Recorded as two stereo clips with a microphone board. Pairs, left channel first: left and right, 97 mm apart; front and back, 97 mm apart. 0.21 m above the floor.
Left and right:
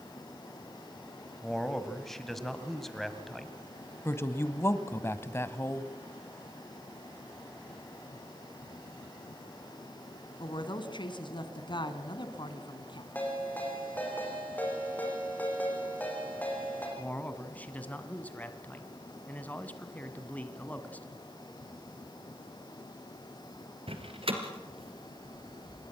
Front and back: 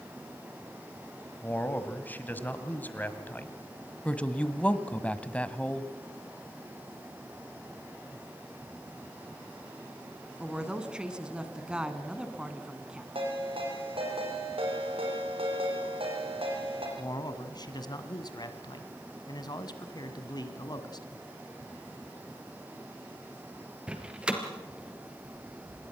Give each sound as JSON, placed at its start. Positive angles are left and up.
{"t": 1.4, "sound": "a man speaking", "azimuth_deg": 10, "distance_m": 1.6}
{"t": 4.0, "sound": "a woman speaking", "azimuth_deg": 65, "distance_m": 1.1}
{"t": 10.4, "sound": "a woman speaking", "azimuth_deg": 100, "distance_m": 2.5}
{"t": 13.2, "sound": "a ringtone", "azimuth_deg": 165, "distance_m": 7.0}
{"t": 17.0, "sound": "a man speaking", "azimuth_deg": 20, "distance_m": 1.6}
{"t": 23.9, "sound": "a door slam", "azimuth_deg": -100, "distance_m": 3.0}